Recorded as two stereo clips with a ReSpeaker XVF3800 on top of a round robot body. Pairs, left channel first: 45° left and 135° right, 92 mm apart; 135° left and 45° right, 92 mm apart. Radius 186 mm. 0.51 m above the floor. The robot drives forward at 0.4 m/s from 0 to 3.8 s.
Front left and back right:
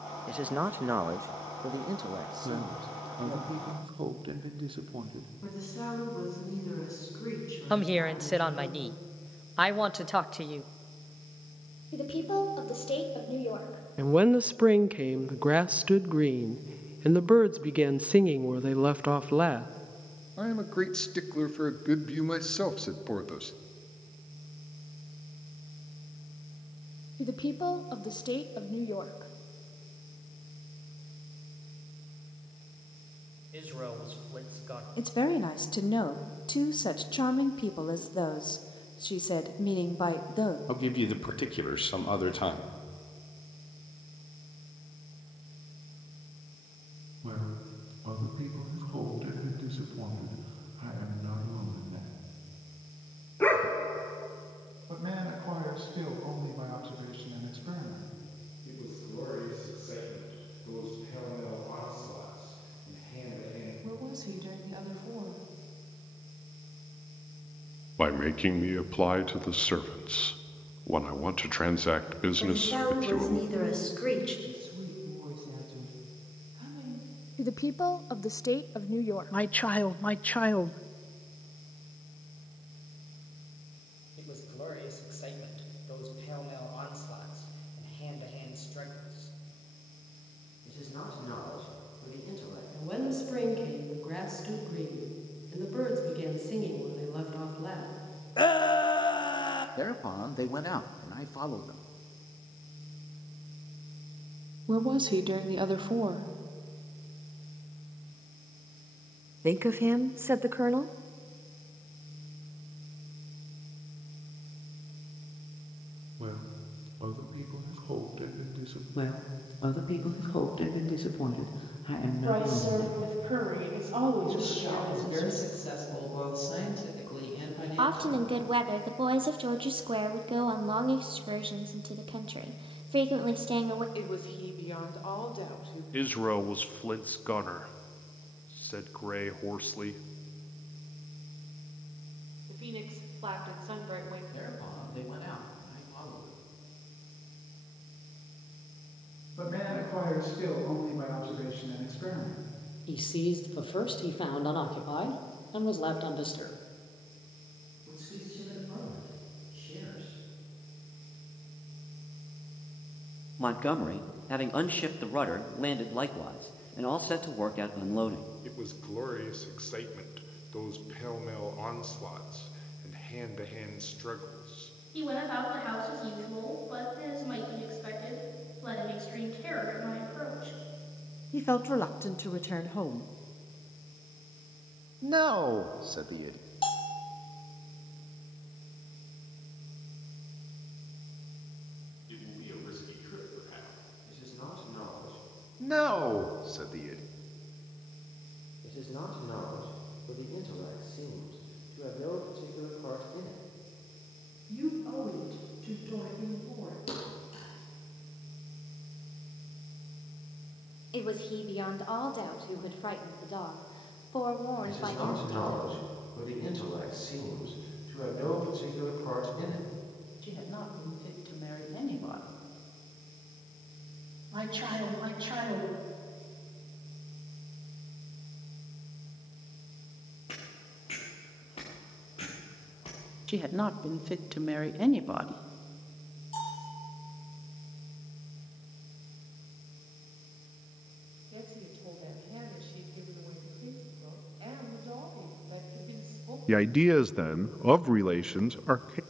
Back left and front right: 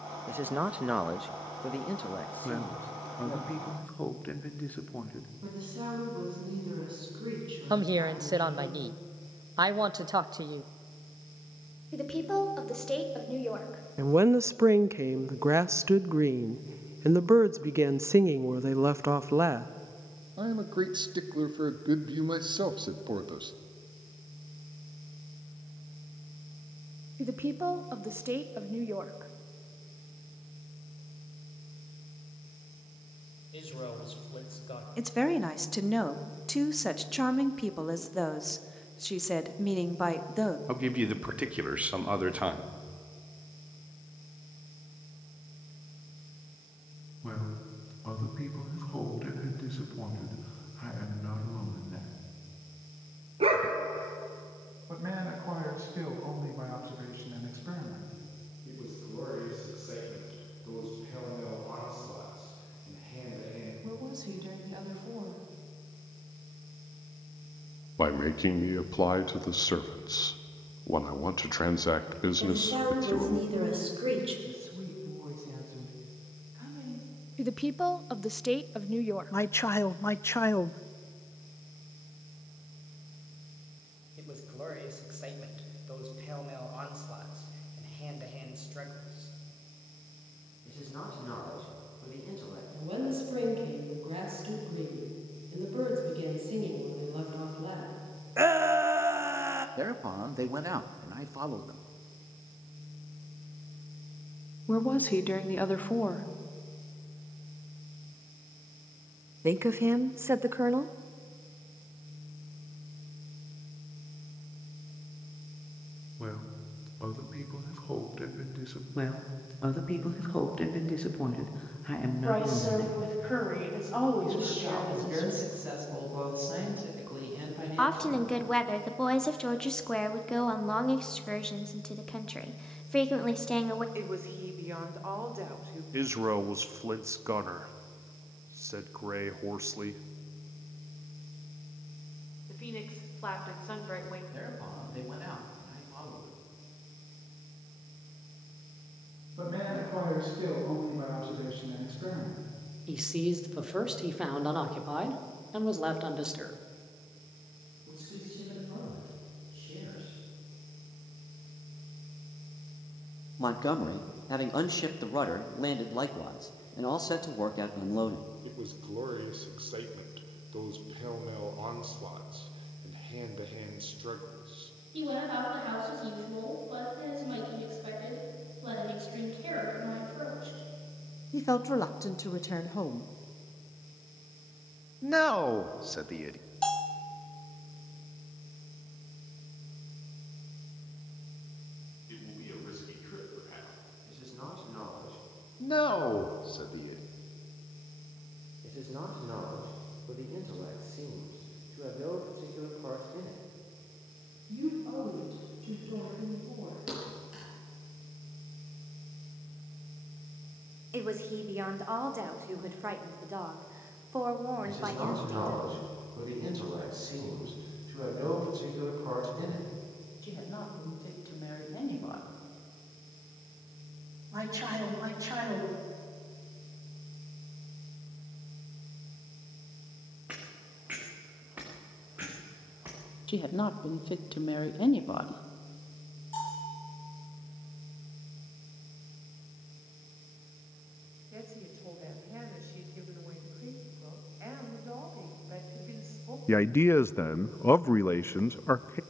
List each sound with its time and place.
0.3 s a man speaking: 65° right, 0.8 m; by 3.4 s 165° right, 1.4 m
2.4 s a man speaking: 135° right, 1.2 m; by 5.3 s 150° right, 1.5 m
5.4 s a woman speaking: 10° right, 6.5 m
7.7 s a woman speaking: 50° right, 0.8 m
11.9 s a woman speaking: 50° left, 3 m
14.0 s a woman speaking: 70° right, 0.7 m
20.4 s a man speaking: 35° right, 1.3 m
27.2 s a woman speaking: 15° left, 1.5 m
33.5 s a man speaking: 150° left, 3 m
35.0 s a woman speaking: 50° left, 1.4 m
40.7 s a man speaking: 30° left, 1.6 m
47.2 s a man speaking: 135° right, 5 m
53.4 s a dog barking: 25° right, 3 m
54.9 s a man speaking: 105° right, 5 m
58.6 s a man speaking: 40° left, 6 m
63.8 s a woman speaking: 90° right, 4 m
68.0 s a man speaking: 120° left, 1.1 m
72.4 s a woman speaking: 35° right, 4.5 m
74.5 s a woman speaking: 100° right, 5 m
77.4 s a woman speaking: 50° left, 0.7 m
79.3 s a man speaking: 105° left, 0.7 m
84.2 s a man speaking: 35° left, 3.5 m
90.7 s a man speaking: 65° left, 7.5 m
92.7 s a woman speaking: 40° right, 5.5 m
98.4 s a shout: 15° left, 1.3 m
99.8 s a man speaking: 5° left, 1.3 m
104.7 s a woman speaking: 155° right, 1.7 m
109.4 s a woman speaking: 90° right, 1.1 m
116.2 s a man speaking: 135° right, 2.5 m
119.0 s a man speaking: 60° left, 1.9 m
122.2 s a woman speaking: 135° right, 4 m
124.3 s a woman speaking: 25° left, 6.5 m
127.8 s a woman speaking: 140° right, 1.4 m
133.9 s a woman speaking: 20° left, 2.5 m
135.9 s a man speaking: 15° right, 1.2 m
142.5 s a woman speaking: 150° right, 2.5 m
144.3 s a man speaking: 30° left, 6 m
149.4 s a man speaking: 10° right, 9 m
152.9 s a man speaking: 40° left, 2.5 m
157.9 s a man speaking: 60° right, 7 m
163.4 s a man speaking: 115° left, 1.7 m
168.4 s a man speaking: 35° right, 2 m
174.9 s a woman speaking: 35° right, 8.5 m
181.3 s a woman speaking: 100° left, 1.2 m
185.0 s a man speaking: 140° right, 1.1 m
186.6 s a bell: 55° left, 2.5 m
192.1 s a man speaking: 75° left, 7.5 m
194.1 s a man speaking: 40° left, 6 m
195.6 s a man speaking: 140° left, 1.6 m
198.6 s a man speaking: 15° left, 3 m
204.5 s a woman speaking: 40° right, 10 m
206.9 s a thud: 35° left, 6 m
210.9 s a woman speaking: 15° left, 2.5 m
214.7 s a man speaking: 5° left, 7 m
220.2 s a woman speaking: 85° left, 5 m
224.3 s a man speaking: 100° right, 6 m
230.3 s footsteps: 35° left, 4 m; by 233.0 s 25° left, 5.5 m
233.3 s a woman speaking: 140° left, 1.3 m
236.3 s a bell: 70° left, 8 m
241.3 s a woman speaking: 105° right, 4 m
246.5 s a man speaking: 150° left, 0.6 m